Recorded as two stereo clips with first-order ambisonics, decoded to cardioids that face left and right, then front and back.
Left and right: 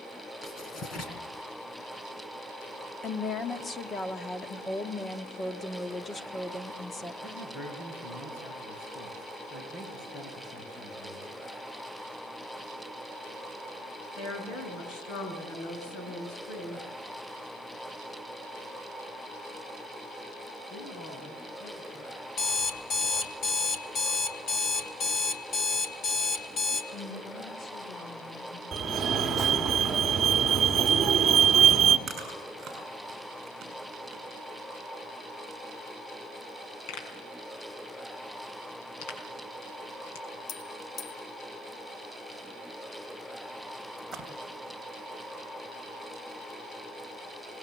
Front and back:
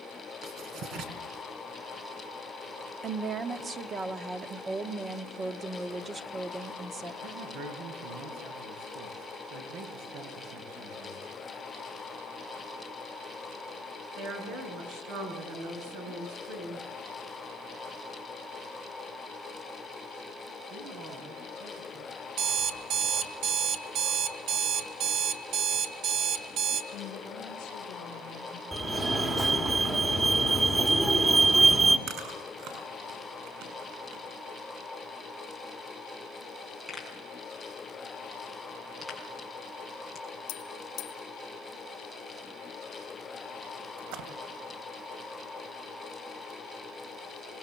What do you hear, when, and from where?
0.4 s writing: 140° left, 4 m
3.0 s a woman speaking: 140° left, 0.9 m
7.2 s a man speaking: 155° left, 7 m
14.2 s a woman speaking: 140° left, 5.5 m
20.7 s a man speaking: 140° left, 4.5 m
22.4 s an alarm clock: 145° left, 1.5 m
26.9 s a woman speaking: 40° left, 5.5 m
28.7 s a fire alarm: 120° right, 1.7 m
32.1 s chewing: 150° right, 6.5 m
36.9 s a pop: 90° left, 5 m
40.5 s a bell: 40° left, 4.5 m
44.0 s a splash: 175° right, 2.5 m